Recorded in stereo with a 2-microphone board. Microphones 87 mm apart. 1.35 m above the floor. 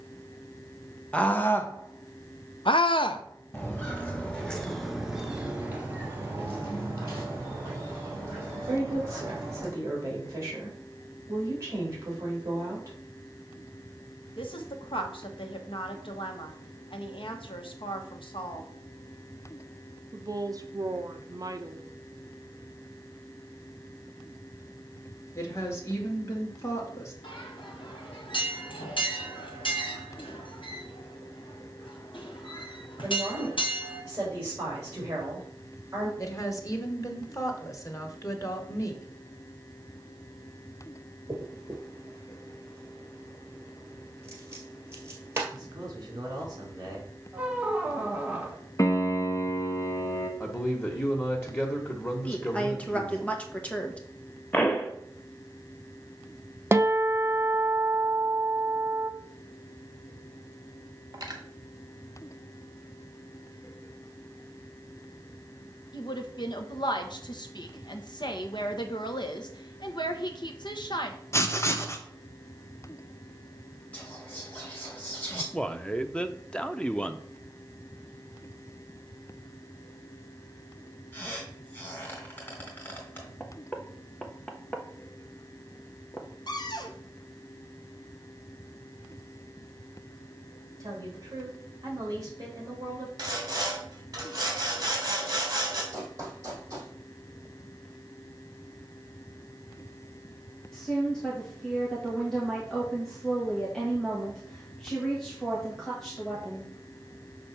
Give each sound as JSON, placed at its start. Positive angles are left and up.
{"t": 1.1, "sound": "a scream", "side_deg": 15, "distance_m": 0.9}
{"t": 3.5, "sound": "footsteps", "side_deg": 25, "distance_m": 1.8}
{"t": 8.7, "sound": "a woman speaking", "side_deg": -40, "distance_m": 3.0}
{"t": 14.4, "sound": "a woman speaking", "side_deg": 85, "distance_m": 1.2}
{"t": 20.1, "sound": "a woman speaking", "side_deg": -45, "distance_m": 0.6}
{"t": 25.4, "sound": "a woman speaking", "side_deg": 35, "distance_m": 2.0}
{"t": 27.2, "sound": "a bell", "side_deg": 80, "distance_m": 1.6}
{"t": 33.0, "sound": "a woman speaking", "side_deg": -35, "distance_m": 4.0}
{"t": 36.2, "sound": "a woman speaking", "side_deg": 40, "distance_m": 1.3}
{"t": 41.3, "sound": "a dropped coin", "side_deg": -30, "distance_m": 1.8}
{"t": 45.5, "sound": "a man speaking", "side_deg": -50, "distance_m": 4.0}
{"t": 47.3, "sound": "a squeak", "side_deg": -15, "distance_m": 1.2}
{"t": 48.8, "sound": "a piano", "side_deg": 40, "distance_m": 0.9}
{"t": 50.4, "sound": "a man speaking", "side_deg": 25, "distance_m": 1.1}
{"t": 52.2, "sound": "a woman speaking", "side_deg": 15, "distance_m": 1.3}
{"t": 54.5, "sound": "a pop", "side_deg": 20, "distance_m": 1.2}
{"t": 56.7, "sound": "a guitar", "side_deg": -30, "distance_m": 0.7}
{"t": 61.1, "sound": "cutlery clinking", "side_deg": -50, "distance_m": 1.2}
{"t": 65.9, "sound": "a woman speaking", "side_deg": 60, "distance_m": 1.0}
{"t": 71.3, "sound": "writing", "side_deg": 30, "distance_m": 0.8}
{"t": 73.9, "sound": "whispering", "side_deg": 15, "distance_m": 2.5}
{"t": 75.5, "sound": "a man speaking", "side_deg": 15, "distance_m": 0.6}
{"t": 81.1, "sound": "a squeak", "side_deg": 20, "distance_m": 2.5}
{"t": 83.4, "sound": "knocking", "side_deg": 10, "distance_m": 0.9}
{"t": 86.5, "sound": "a cupboard door", "side_deg": 55, "distance_m": 1.1}
{"t": 90.8, "sound": "a woman speaking", "side_deg": -45, "distance_m": 2.5}
{"t": 93.2, "sound": "sawing", "side_deg": -45, "distance_m": 2.5}
{"t": 95.9, "sound": "running footsteps", "side_deg": -35, "distance_m": 3.0}
{"t": 100.7, "sound": "a woman speaking", "side_deg": 5, "distance_m": 1.5}